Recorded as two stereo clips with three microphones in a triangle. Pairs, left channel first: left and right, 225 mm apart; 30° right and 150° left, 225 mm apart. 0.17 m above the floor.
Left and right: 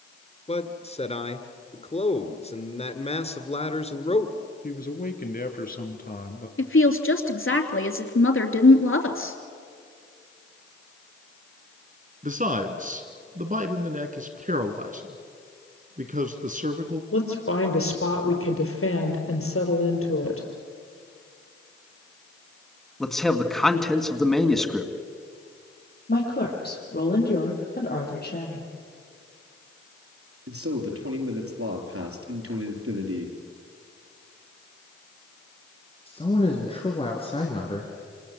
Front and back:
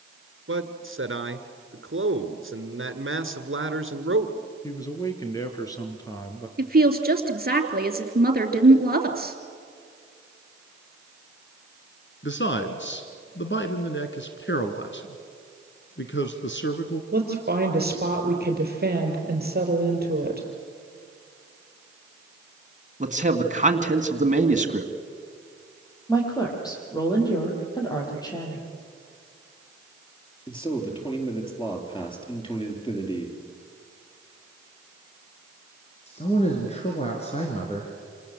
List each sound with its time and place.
0.5 s a man speaking: 150° left, 2.0 m
4.6 s a man speaking: 45° left, 3 m
6.6 s a woman speaking: 105° left, 3 m
12.2 s a man speaking: 45° right, 1.9 m
17.1 s a woman speaking: 105° left, 4 m
23.0 s a man speaking: 175° left, 1.8 m
26.1 s a woman speaking: 45° left, 7 m
30.5 s a man speaking: 100° right, 4.5 m
36.1 s a man speaking: 25° left, 3 m